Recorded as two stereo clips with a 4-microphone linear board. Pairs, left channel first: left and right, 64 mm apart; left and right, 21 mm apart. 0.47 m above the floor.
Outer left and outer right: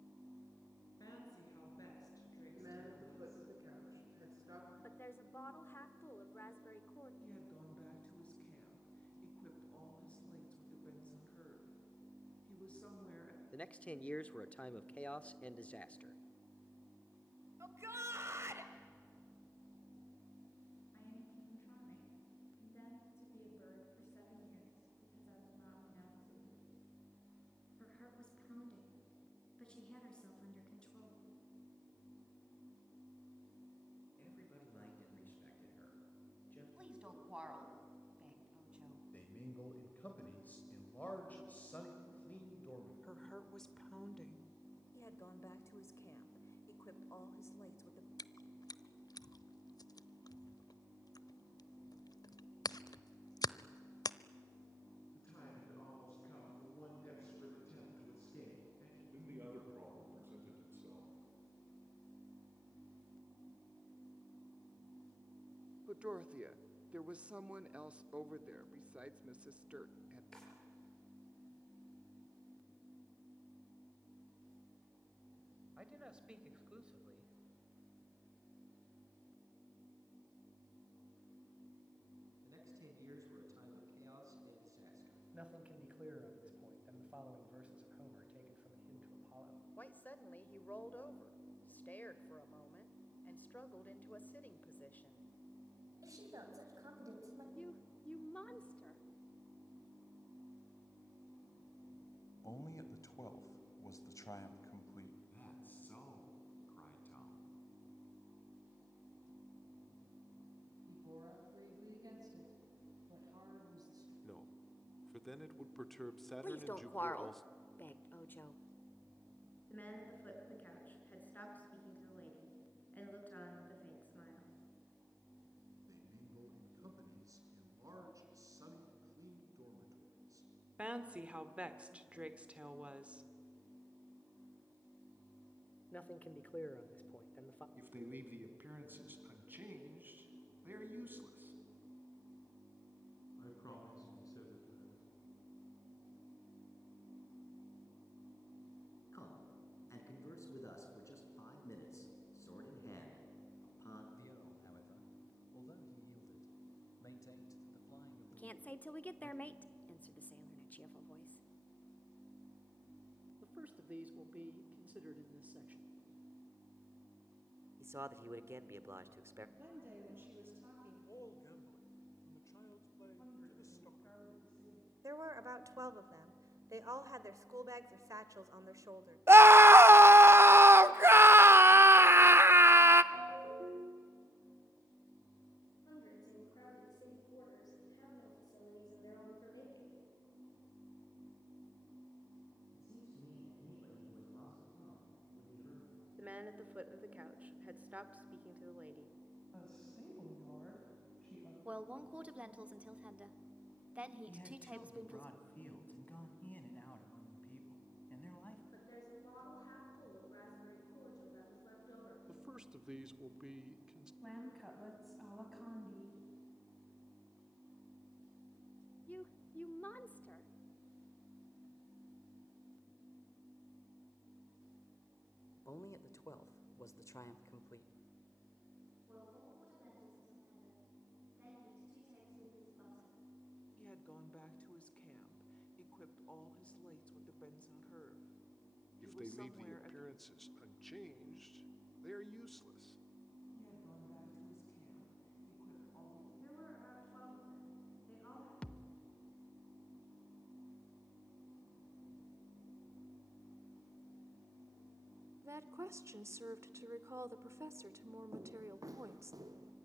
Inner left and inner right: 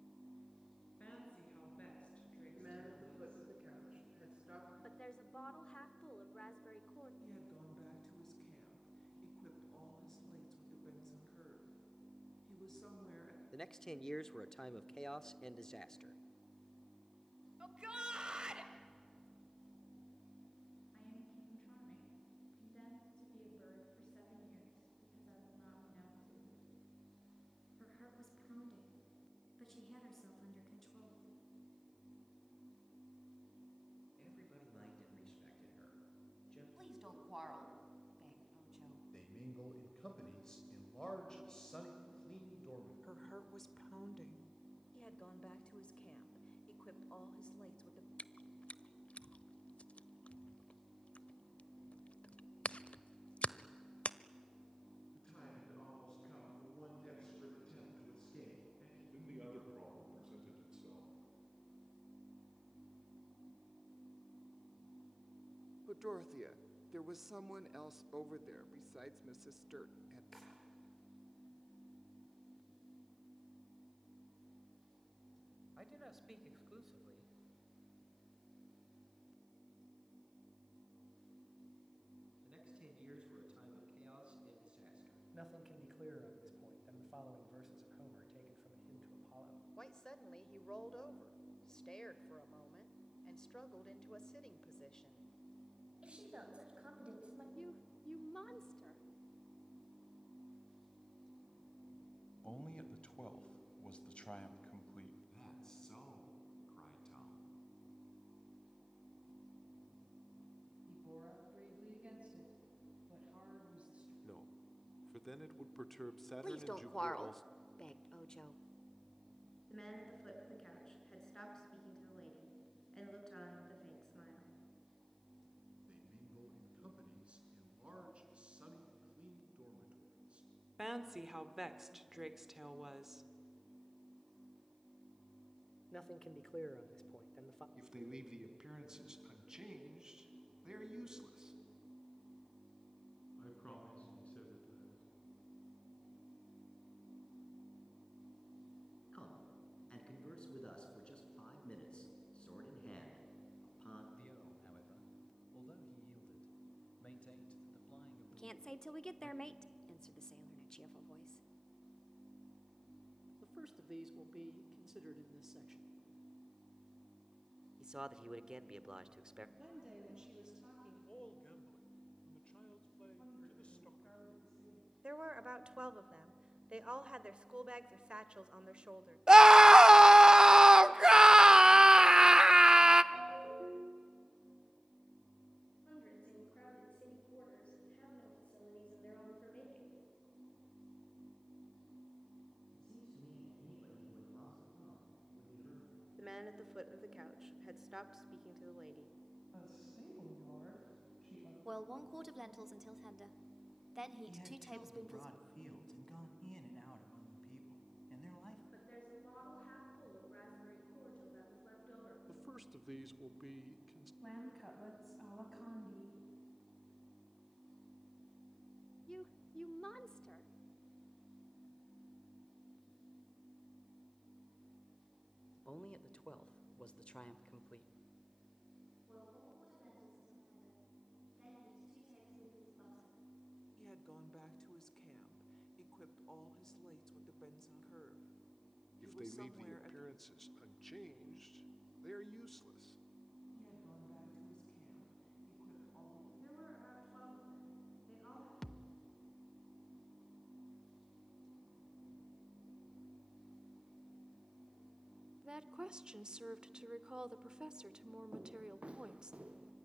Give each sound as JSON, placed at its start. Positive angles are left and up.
{"t": 1.0, "sound": "a woman speaking", "side_deg": 80, "distance_m": 7.0}
{"t": 2.5, "sound": "a woman speaking", "side_deg": -55, "distance_m": 5.5}
{"t": 4.8, "sound": "a woman speaking", "side_deg": 40, "distance_m": 1.6}
{"t": 7.2, "sound": "a woman speaking", "side_deg": 20, "distance_m": 5.5}
{"t": 13.5, "sound": "a man speaking", "side_deg": 20, "distance_m": 0.8}
{"t": 17.6, "sound": "a shout", "side_deg": -45, "distance_m": 2.0}
{"t": 20.9, "sound": "a woman speaking", "side_deg": 45, "distance_m": 8.5}
{"t": 27.8, "sound": "a woman speaking", "side_deg": 15, "distance_m": 5.5}
{"t": 34.2, "sound": "a man speaking", "side_deg": 30, "distance_m": 6.5}
{"t": 36.8, "sound": "a woman speaking", "side_deg": -15, "distance_m": 4.0}
{"t": 39.1, "sound": "a man speaking", "side_deg": 25, "distance_m": 2.5}
{"t": 43.0, "sound": "a woman speaking", "side_deg": 10, "distance_m": 1.8}
{"t": 44.9, "sound": "a woman speaking", "side_deg": 50, "distance_m": 2.0}
{"t": 48.2, "sound": "chewing", "side_deg": 85, "distance_m": 0.5}
{"t": 55.1, "sound": "a man speaking", "side_deg": 45, "distance_m": 6.5}
{"t": 59.1, "sound": "a man speaking", "side_deg": -35, "distance_m": 8.0}
{"t": 65.9, "sound": "a woman speaking", "side_deg": -20, "distance_m": 0.8}
{"t": 70.3, "sound": "a drawer", "side_deg": 10, "distance_m": 6.0}
{"t": 75.8, "sound": "a man speaking", "side_deg": -15, "distance_m": 2.5}
{"t": 82.4, "sound": "a man speaking", "side_deg": -60, "distance_m": 5.5}
{"t": 85.3, "sound": "a man speaking", "side_deg": -20, "distance_m": 3.0}
{"t": 89.8, "sound": "a woman speaking", "side_deg": 30, "distance_m": 1.5}
{"t": 96.0, "sound": "a woman speaking", "side_deg": -60, "distance_m": 3.0}
{"t": 97.5, "sound": "a woman speaking", "side_deg": 20, "distance_m": 0.8}
{"t": 102.4, "sound": "a man speaking", "side_deg": 60, "distance_m": 2.0}
{"t": 105.3, "sound": "a man speaking", "side_deg": 30, "distance_m": 4.5}
{"t": 110.9, "sound": "a woman speaking", "side_deg": -75, "distance_m": 4.0}
{"t": 114.2, "sound": "a man speaking", "side_deg": 5, "distance_m": 0.9}
{"t": 116.4, "sound": "a woman speaking", "side_deg": 35, "distance_m": 1.3}
{"t": 119.7, "sound": "a woman speaking", "side_deg": 25, "distance_m": 5.0}
{"t": 125.9, "sound": "a man speaking", "side_deg": -60, "distance_m": 4.5}
{"t": 130.8, "sound": "a woman speaking", "side_deg": -20, "distance_m": 1.5}
{"t": 135.9, "sound": "a man speaking", "side_deg": 25, "distance_m": 1.4}
{"t": 137.8, "sound": "a man speaking", "side_deg": -30, "distance_m": 3.5}
{"t": 143.4, "sound": "a man speaking", "side_deg": 70, "distance_m": 5.0}
{"t": 149.1, "sound": "a man speaking", "side_deg": 50, "distance_m": 5.0}
{"t": 154.1, "sound": "a man speaking", "side_deg": 60, "distance_m": 2.5}
{"t": 158.3, "sound": "a woman speaking", "side_deg": 25, "distance_m": 0.8}
{"t": 163.4, "sound": "a man speaking", "side_deg": -25, "distance_m": 1.3}
{"t": 167.8, "sound": "a man speaking", "side_deg": -40, "distance_m": 1.2}
{"t": 169.6, "sound": "a woman speaking", "side_deg": -35, "distance_m": 9.0}
{"t": 171.1, "sound": "a man speaking", "side_deg": 55, "distance_m": 1.8}
{"t": 173.2, "sound": "a woman speaking", "side_deg": 20, "distance_m": 3.0}
{"t": 175.0, "sound": "a woman speaking", "side_deg": -60, "distance_m": 1.4}
{"t": 179.3, "sound": "a scream", "side_deg": -40, "distance_m": 0.9}
{"t": 183.1, "sound": "a ringtone", "side_deg": -50, "distance_m": 2.5}
{"t": 185.8, "sound": "a woman speaking", "side_deg": 80, "distance_m": 9.0}
{"t": 192.7, "sound": "a man speaking", "side_deg": 50, "distance_m": 7.0}
{"t": 196.2, "sound": "a woman speaking", "side_deg": -25, "distance_m": 1.6}
{"t": 199.5, "sound": "a woman speaking", "side_deg": 10, "distance_m": 4.0}
{"t": 201.7, "sound": "a woman speaking", "side_deg": -20, "distance_m": 1.2}
{"t": 204.3, "sound": "a man speaking", "side_deg": 25, "distance_m": 3.5}
{"t": 208.7, "sound": "a woman speaking", "side_deg": 80, "distance_m": 7.5}
{"t": 212.3, "sound": "a man speaking", "side_deg": -10, "distance_m": 1.3}
{"t": 214.2, "sound": "a woman speaking", "side_deg": 0, "distance_m": 3.0}
{"t": 219.1, "sound": "a woman speaking", "side_deg": 25, "distance_m": 0.7}
{"t": 225.7, "sound": "a man speaking", "side_deg": 55, "distance_m": 1.3}
{"t": 229.1, "sound": "a woman speaking", "side_deg": -20, "distance_m": 7.5}
{"t": 233.8, "sound": "a woman speaking", "side_deg": 20, "distance_m": 1.4}
{"t": 239.0, "sound": "a man speaking", "side_deg": 5, "distance_m": 0.8}
{"t": 243.6, "sound": "a woman speaking", "side_deg": 45, "distance_m": 5.0}
{"t": 246.4, "sound": "a woman speaking", "side_deg": 25, "distance_m": 4.5}
{"t": 248.6, "sound": "a thud", "side_deg": 20, "distance_m": 0.5}
{"t": 255.4, "sound": "a woman speaking", "side_deg": -45, "distance_m": 1.1}
{"t": 258.3, "sound": "footsteps", "side_deg": -50, "distance_m": 1.4}